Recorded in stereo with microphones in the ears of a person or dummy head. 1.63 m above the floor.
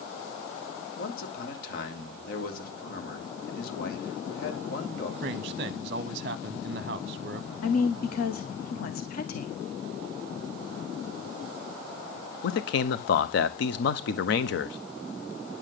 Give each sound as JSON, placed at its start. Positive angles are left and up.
{"t": 1.0, "sound": "a man speaking", "side_deg": 60, "distance_m": 2.5}
{"t": 5.2, "sound": "a man speaking", "side_deg": -55, "distance_m": 0.7}
{"t": 7.6, "sound": "a woman speaking", "side_deg": 55, "distance_m": 1.0}
{"t": 12.4, "sound": "a man speaking", "side_deg": 70, "distance_m": 1.1}